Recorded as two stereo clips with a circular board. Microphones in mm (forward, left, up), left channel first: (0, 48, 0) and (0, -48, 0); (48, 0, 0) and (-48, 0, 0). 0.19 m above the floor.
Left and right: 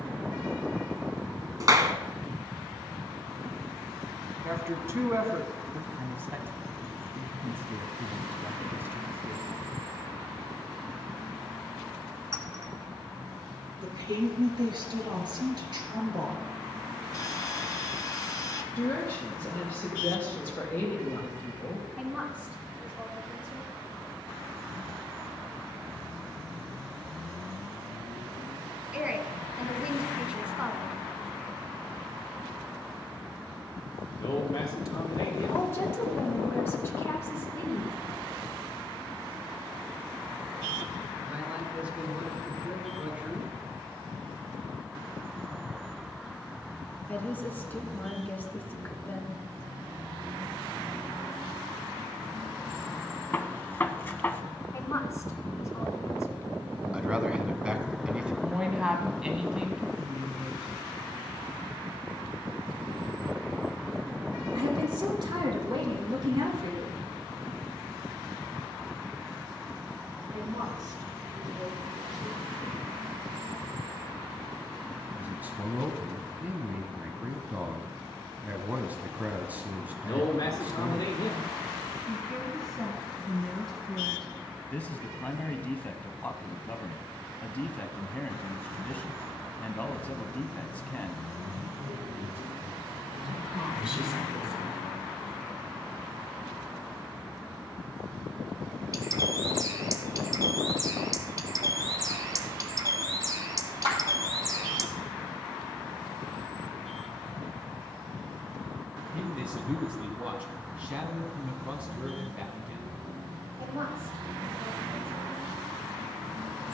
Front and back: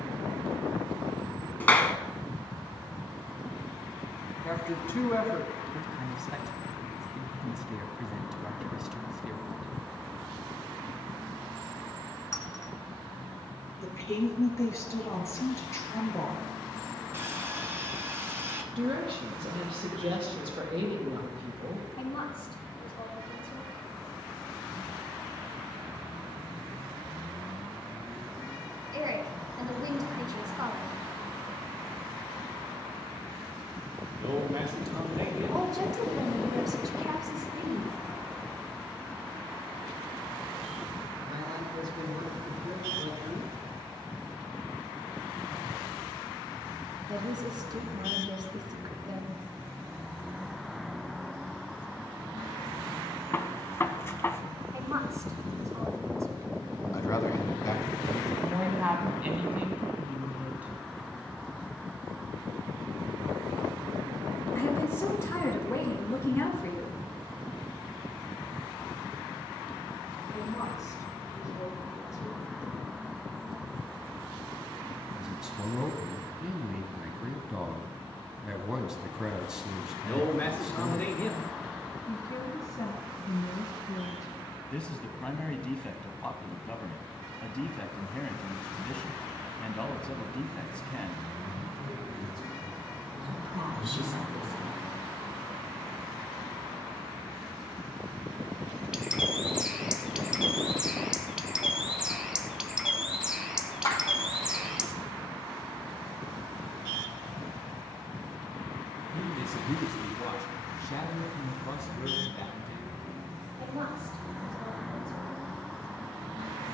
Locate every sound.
1.6 s a clap: 65° right, 1.1 m
4.4 s a woman speaking: 50° right, 1.3 m
5.7 s a man speaking: 105° right, 1.0 m
12.3 s a clink: 45° right, 1.6 m
13.8 s a woman speaking: 55° right, 3 m
17.1 s sawing: 125° left, 1.3 m
18.7 s a woman speaking: 155° left, 5 m
22.0 s a woman speaking: 15° right, 4 m
28.9 s a woman speaking: 165° right, 1.7 m
34.2 s a man speaking: 135° left, 3 m
35.5 s a woman speaking: 145° left, 2.5 m
41.2 s a man speaking: 160° right, 2.0 m
47.1 s a woman speaking: 155° left, 1.8 m
53.3 s a gunshot: 40° left, 1.0 m
54.7 s a woman speaking: 135° left, 1.7 m
56.9 s a man speaking: 20° right, 1.3 m
58.4 s a woman speaking: 150° right, 1.0 m
64.5 s a woman speaking: 60° right, 3 m
70.3 s a woman speaking: 50° right, 2.5 m
75.2 s a man speaking: 110° right, 1.0 m
80.0 s a man speaking: 65° left, 1.8 m
82.1 s a woman speaking: 5° left, 1.5 m
84.7 s a man speaking: 55° left, 1.0 m
91.4 s a man speaking: 25° right, 5 m
93.1 s a woman speaking: 170° right, 6 m
98.9 s a bird: 105° right, 1.0 m
103.8 s a clap: 55° right, 5 m
109.1 s a man speaking: 25° right, 1.4 m
113.6 s a woman speaking: 145° right, 6 m